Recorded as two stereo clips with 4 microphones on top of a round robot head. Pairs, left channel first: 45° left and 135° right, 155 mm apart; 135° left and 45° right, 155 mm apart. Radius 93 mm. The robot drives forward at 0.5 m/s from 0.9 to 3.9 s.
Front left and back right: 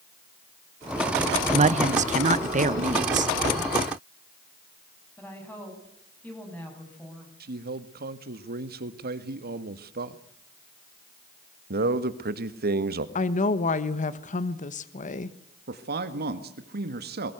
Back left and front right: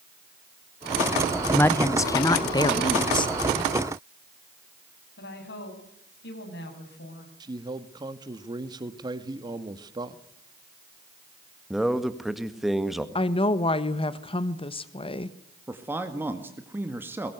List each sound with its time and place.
1.5 s a woman speaking: 150° right, 0.9 m; by 3.4 s 170° right, 1.7 m
5.2 s a woman speaking: 130° left, 9 m
7.4 s a man speaking: 110° right, 1.6 m
11.7 s a man speaking: 135° right, 1.9 m
13.2 s a woman speaking: 80° left, 1.4 m
15.7 s a man speaking: 125° right, 1.8 m